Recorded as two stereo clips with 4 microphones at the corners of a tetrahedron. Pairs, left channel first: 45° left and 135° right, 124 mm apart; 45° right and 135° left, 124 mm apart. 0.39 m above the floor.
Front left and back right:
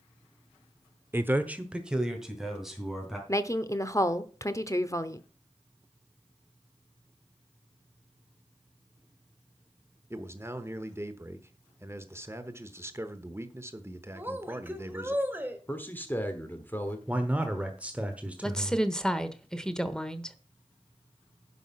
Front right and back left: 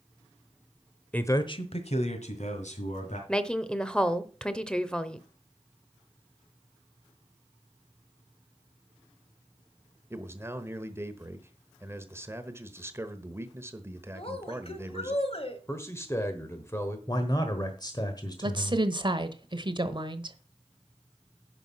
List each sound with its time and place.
1.1 s a man speaking: 105° right, 0.8 m; by 3.2 s 45° right, 3.5 m
3.3 s a woman speaking: 30° left, 0.8 m
10.1 s a man speaking: 175° left, 1.1 m
14.2 s a woman speaking: 65° right, 1.7 m
15.7 s a man speaking: 10° right, 1.3 m
17.1 s a man speaking: 65° right, 1.2 m
18.4 s a woman speaking: 125° left, 1.0 m